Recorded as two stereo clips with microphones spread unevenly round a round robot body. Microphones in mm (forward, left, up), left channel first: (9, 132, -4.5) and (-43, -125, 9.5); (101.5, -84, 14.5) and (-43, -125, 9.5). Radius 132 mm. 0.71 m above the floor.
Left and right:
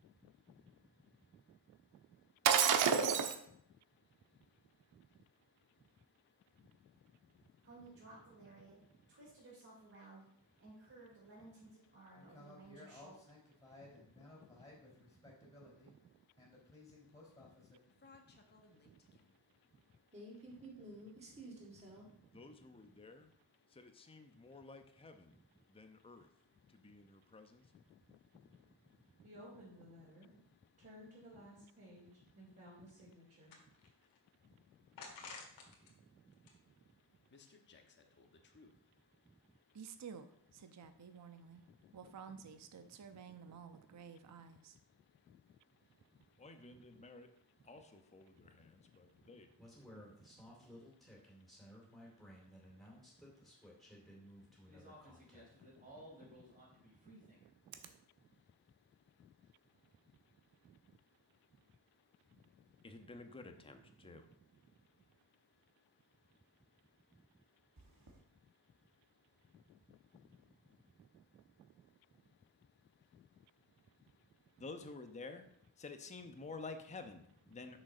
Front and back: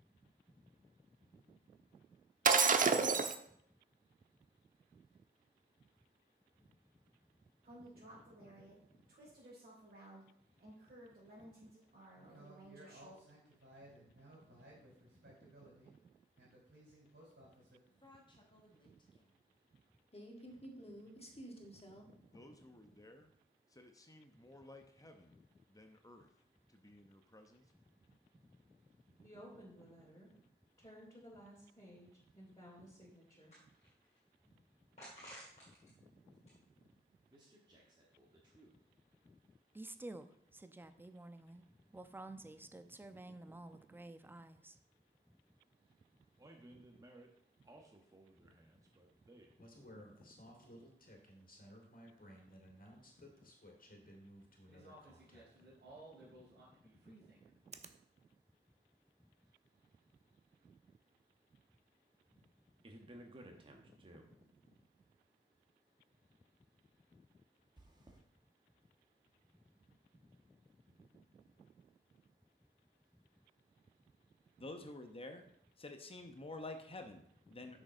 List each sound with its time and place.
2.5 s breaking glass: 125° right, 0.8 m
7.6 s a woman speaking: 145° right, 3 m
12.2 s a man speaking: 155° left, 3.5 m
17.9 s a woman speaking: 65° left, 1.3 m
20.1 s a woman speaking: 35° right, 2 m
22.3 s a man speaking: 55° left, 0.5 m
29.2 s a woman speaking: 50° right, 3 m
33.5 s crushing: 85° left, 1.7 m
37.3 s a man speaking: 125° left, 1.0 m
39.8 s a woman speaking: 90° right, 0.7 m
46.4 s a man speaking: 135° left, 0.8 m
49.6 s a man speaking: 10° right, 2.5 m
54.7 s a man speaking: 165° right, 3.5 m
57.7 s a finger snap: 120° right, 0.8 m
62.8 s a man speaking: 145° left, 0.8 m
67.8 s chewing: 110° right, 1.5 m
74.6 s a man speaking: 40° left, 0.6 m